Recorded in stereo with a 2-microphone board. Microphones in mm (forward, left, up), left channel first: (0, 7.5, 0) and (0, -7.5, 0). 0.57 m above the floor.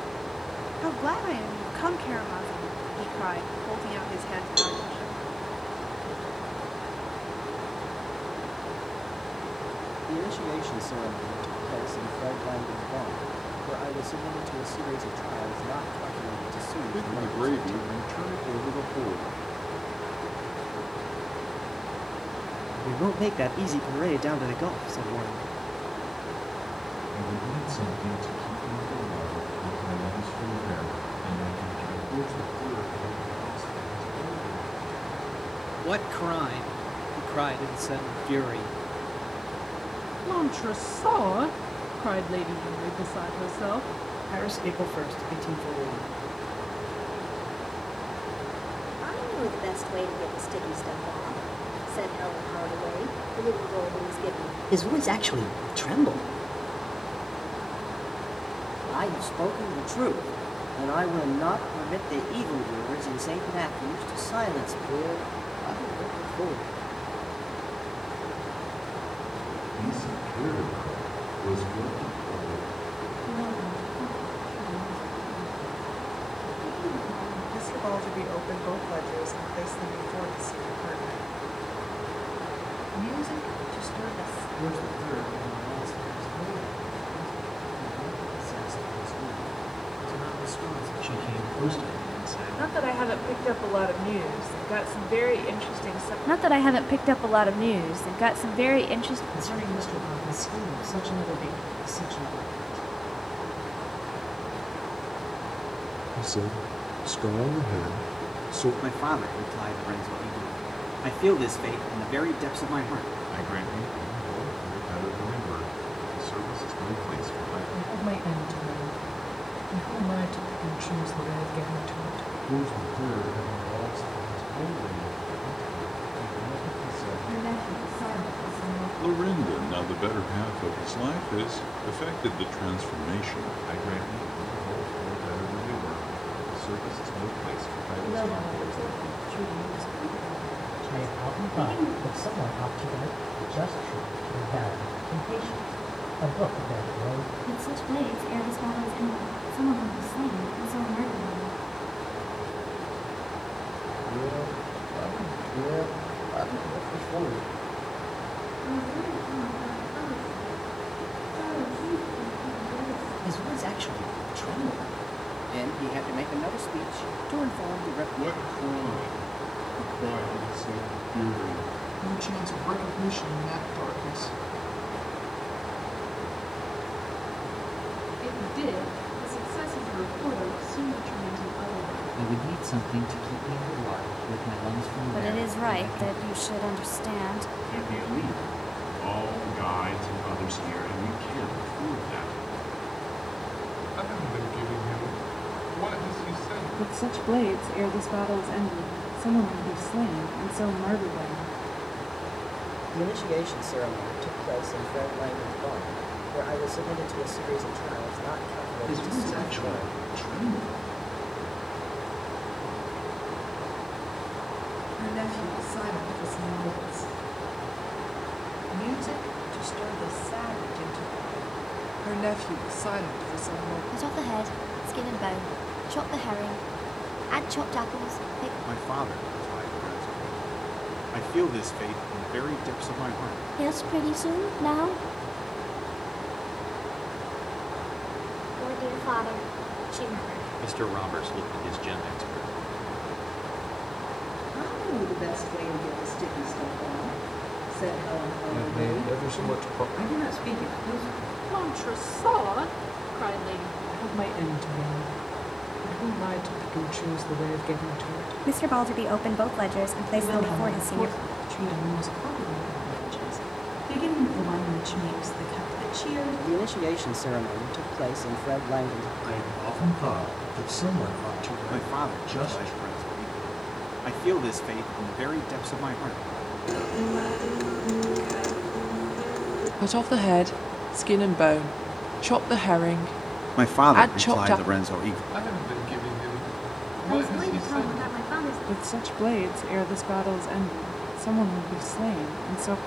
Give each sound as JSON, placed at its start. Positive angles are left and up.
{"t": 0.8, "sound": "a woman speaking", "side_deg": 15, "distance_m": 0.7}
{"t": 4.6, "sound": "a cowbell", "side_deg": -35, "distance_m": 2.5}
{"t": 10.1, "sound": "a man speaking", "side_deg": -10, "distance_m": 1.1}
{"t": 16.9, "sound": "a man speaking", "side_deg": 30, "distance_m": 1.3}
{"t": 22.8, "sound": "a man speaking", "side_deg": -25, "distance_m": 0.7}
{"t": 27.1, "sound": "a man speaking", "side_deg": 40, "distance_m": 7.5}
{"t": 32.1, "sound": "a man speaking", "side_deg": 35, "distance_m": 5.5}
{"t": 35.8, "sound": "a man speaking", "side_deg": -15, "distance_m": 0.7}
{"t": 40.3, "sound": "a woman speaking", "side_deg": -20, "distance_m": 0.6}
{"t": 44.3, "sound": "a man speaking", "side_deg": 15, "distance_m": 2.0}
{"t": 49.0, "sound": "a woman speaking", "side_deg": -45, "distance_m": 2.0}
{"t": 54.7, "sound": "a man speaking", "side_deg": 60, "distance_m": 1.2}
{"t": 58.9, "sound": "a man speaking", "side_deg": 20, "distance_m": 1.4}
{"t": 64.9, "sound": "a man speaking", "side_deg": -50, "distance_m": 1.3}
{"t": 69.5, "sound": "a man speaking", "side_deg": 65, "distance_m": 6.0}
{"t": 73.3, "sound": "a woman speaking", "side_deg": 30, "distance_m": 4.5}
{"t": 77.5, "sound": "a woman speaking", "side_deg": 65, "distance_m": 2.0}
{"t": 82.9, "sound": "a woman speaking", "side_deg": 65, "distance_m": 3.0}
{"t": 84.6, "sound": "a man speaking", "side_deg": 5, "distance_m": 7.0}
{"t": 91.0, "sound": "a man speaking", "side_deg": -70, "distance_m": 3.0}
{"t": 92.6, "sound": "a woman speaking", "side_deg": 65, "distance_m": 1.9}
{"t": 96.3, "sound": "a woman speaking", "side_deg": -30, "distance_m": 0.6}
{"t": 99.3, "sound": "a man speaking", "side_deg": -10, "distance_m": 5.5}
{"t": 106.2, "sound": "a man speaking", "side_deg": -45, "distance_m": 1.4}
{"t": 108.8, "sound": "a man speaking", "side_deg": -35, "distance_m": 1.4}
{"t": 113.3, "sound": "a man speaking", "side_deg": -55, "distance_m": 3.0}
{"t": 117.7, "sound": "a woman speaking", "side_deg": 45, "distance_m": 3.0}
{"t": 122.5, "sound": "a man speaking", "side_deg": 10, "distance_m": 3.0}
{"t": 127.3, "sound": "a woman speaking", "side_deg": 0, "distance_m": 4.5}
{"t": 129.0, "sound": "a man speaking", "side_deg": 25, "distance_m": 1.0}
{"t": 133.7, "sound": "a man speaking", "side_deg": -30, "distance_m": 5.5}
{"t": 138.0, "sound": "a woman speaking", "side_deg": -25, "distance_m": 7.0}
{"t": 140.9, "sound": "a man speaking", "side_deg": -65, "distance_m": 3.0}
{"t": 147.5, "sound": "a woman speaking", "side_deg": 30, "distance_m": 5.5}
{"t": 154.1, "sound": "a man speaking", "side_deg": 15, "distance_m": 3.0}
{"t": 155.5, "sound": "a man speaking", "side_deg": -65, "distance_m": 3.0}
{"t": 158.6, "sound": "a woman speaking", "side_deg": 20, "distance_m": 7.5}
{"t": 163.2, "sound": "a man speaking", "side_deg": -5, "distance_m": 3.5}
{"t": 165.5, "sound": "a man speaking", "side_deg": -20, "distance_m": 1.0}
{"t": 168.2, "sound": "a man speaking", "side_deg": -40, "distance_m": 7.5}
{"t": 172.0, "sound": "a woman speaking", "side_deg": 50, "distance_m": 4.5}
{"t": 178.2, "sound": "a woman speaking", "side_deg": -20, "distance_m": 6.0}
{"t": 182.2, "sound": "a man speaking", "side_deg": -45, "distance_m": 5.0}
{"t": 185.1, "sound": "a woman speaking", "side_deg": -10, "distance_m": 0.7}
{"t": 187.7, "sound": "a man speaking", "side_deg": 65, "distance_m": 5.5}
{"t": 193.9, "sound": "a man speaking", "side_deg": 35, "distance_m": 2.5}
{"t": 196.8, "sound": "a woman speaking", "side_deg": -45, "distance_m": 1.1}
{"t": 202.9, "sound": "a man speaking", "side_deg": -10, "distance_m": 2.0}
{"t": 208.9, "sound": "a man speaking", "side_deg": 70, "distance_m": 6.0}
{"t": 215.0, "sound": "a woman speaking", "side_deg": 15, "distance_m": 9.0}
{"t": 218.7, "sound": "a woman speaking", "side_deg": 15, "distance_m": 3.0}
{"t": 222.0, "sound": "a woman speaking", "side_deg": 35, "distance_m": 0.7}
{"t": 223.9, "sound": "a woman speaking", "side_deg": -10, "distance_m": 0.7}
{"t": 228.7, "sound": "a man speaking", "side_deg": -20, "distance_m": 0.9}
{"t": 233.6, "sound": "a woman speaking", "side_deg": -10, "distance_m": 1.2}
{"t": 238.6, "sound": "a woman speaking", "side_deg": -20, "distance_m": 2.5}
{"t": 240.6, "sound": "a man speaking", "side_deg": -45, "distance_m": 0.9}
{"t": 244.5, "sound": "a woman speaking", "side_deg": 75, "distance_m": 9.0}
{"t": 248.5, "sound": "a man speaking", "side_deg": 65, "distance_m": 1.8}
{"t": 250.0, "sound": "a man speaking", "side_deg": 55, "distance_m": 6.5}
{"t": 251.5, "sound": "a woman speaking", "side_deg": -55, "distance_m": 1.7}
{"t": 253.8, "sound": "a woman speaking", "side_deg": 60, "distance_m": 1.7}
{"t": 258.5, "sound": "a woman speaking", "side_deg": 10, "distance_m": 0.7}
{"t": 260.1, "sound": "a woman speaking", "side_deg": 20, "distance_m": 4.5}
{"t": 266.4, "sound": "a man speaking", "side_deg": 0, "distance_m": 1.0}
{"t": 269.2, "sound": "a man speaking", "side_deg": 5, "distance_m": 4.5}
{"t": 271.7, "sound": "a man speaking", "side_deg": -25, "distance_m": 1.1}
{"t": 276.7, "sound": "a guitar", "side_deg": 35, "distance_m": 0.8}
{"t": 279.8, "sound": "a woman speaking", "side_deg": 5, "distance_m": 0.6}
{"t": 283.6, "sound": "a man speaking", "side_deg": 20, "distance_m": 0.6}
{"t": 285.3, "sound": "a man speaking", "side_deg": -25, "distance_m": 4.5}
{"t": 287.1, "sound": "a woman speaking", "side_deg": -55, "distance_m": 6.0}
{"t": 288.7, "sound": "a woman speaking", "side_deg": -35, "distance_m": 0.8}